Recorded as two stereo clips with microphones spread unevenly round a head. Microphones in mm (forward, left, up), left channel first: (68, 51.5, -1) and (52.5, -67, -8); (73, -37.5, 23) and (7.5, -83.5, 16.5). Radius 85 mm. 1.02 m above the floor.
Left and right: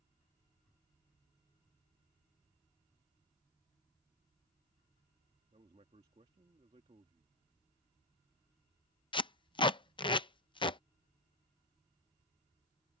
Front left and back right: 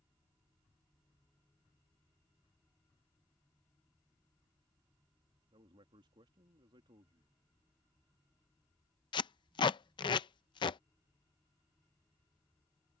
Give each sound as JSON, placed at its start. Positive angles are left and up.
{"t": 5.5, "sound": "a man speaking", "azimuth_deg": -155}
{"t": 9.1, "sound": "tape being pulled", "azimuth_deg": 35}